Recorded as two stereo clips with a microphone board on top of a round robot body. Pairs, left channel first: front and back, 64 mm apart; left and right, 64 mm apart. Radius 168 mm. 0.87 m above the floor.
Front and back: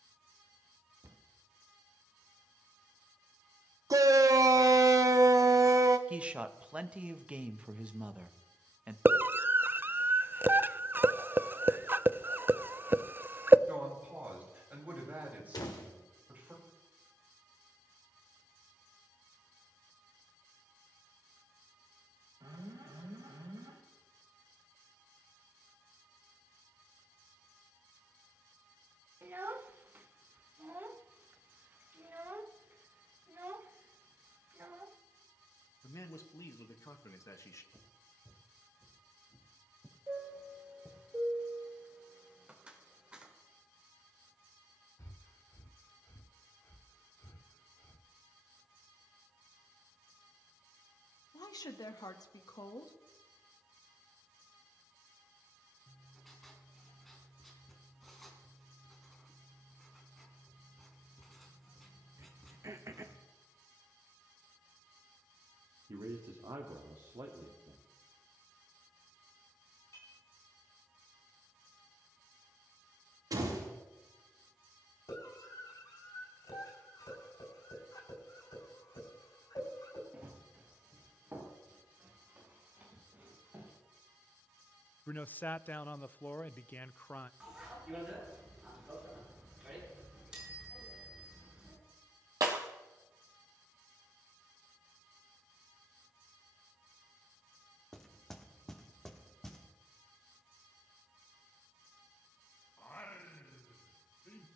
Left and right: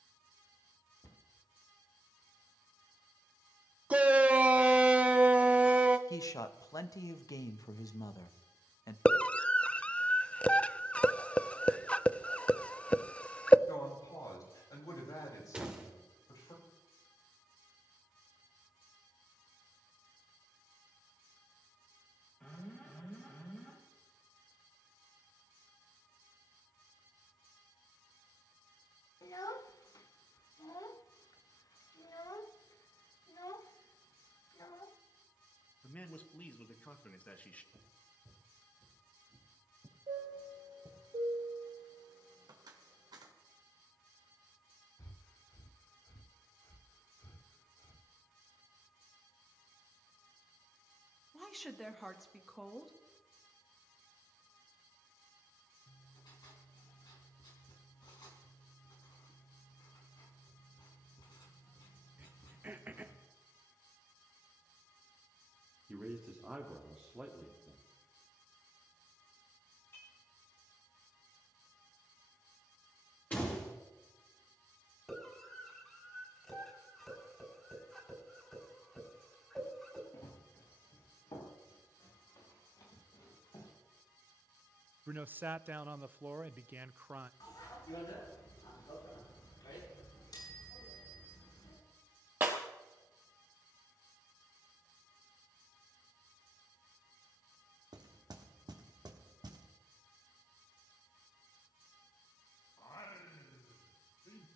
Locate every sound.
1.0 s a cupboard door: 135° left, 1.2 m
3.9 s a shout: 160° right, 1.1 m
6.1 s a man speaking: 110° left, 1.2 m
9.1 s a scream: 150° left, 0.8 m
13.7 s a woman speaking: 115° left, 6 m
15.5 s a door slam: 15° right, 2 m
22.4 s an alarm: 155° left, 8 m
29.2 s a child speaking: 120° left, 1.0 m
35.8 s a man speaking: 25° left, 1.8 m
37.7 s footsteps: 125° right, 2 m; by 41.0 s 105° right, 4 m
40.1 s a chime: 105° right, 1.6 m
45.0 s breathing: 45° left, 0.7 m
51.3 s a woman speaking: straight ahead, 1.7 m
55.9 s writing: 85° left, 3.5 m
62.2 s throat clearing: 150° right, 1.5 m
65.9 s a man speaking: 170° right, 2 m
69.9 s dishes clattering: 40° left, 9.5 m
73.3 s a door slam: 160° left, 8 m
75.1 s a scream: 5° left, 8 m
80.1 s running footsteps: 115° left, 4.5 m
85.1 s a man speaking: 50° right, 0.6 m
87.4 s a bicycle bell: 100° left, 9 m
92.4 s breaking glass: 150° right, 1.6 m
97.9 s knocking: 85° right, 1.4 m
102.8 s singing: 65° left, 1.8 m